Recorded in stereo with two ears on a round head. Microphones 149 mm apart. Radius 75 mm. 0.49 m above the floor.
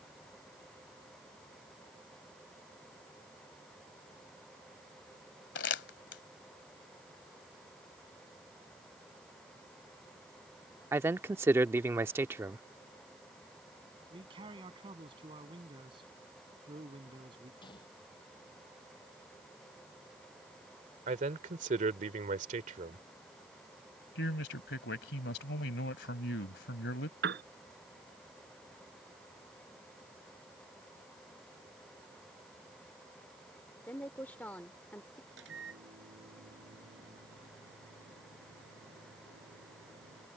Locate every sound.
5.5 s crumpling: 75° left (ahead or behind)
10.9 s a man speaking: 15° right (ahead or behind)
14.1 s a man speaking: 30° right (ahead or behind)
17.6 s a gunshot: 30° left (ahead or behind)
21.1 s a man speaking: 45° right (ahead or behind)
24.1 s a man speaking: 70° left (ahead or behind)
27.2 s a piano: 70° right (ahead or behind)
33.9 s a woman speaking: 10° left (ahead or behind)
35.3 s a microwave: 85° right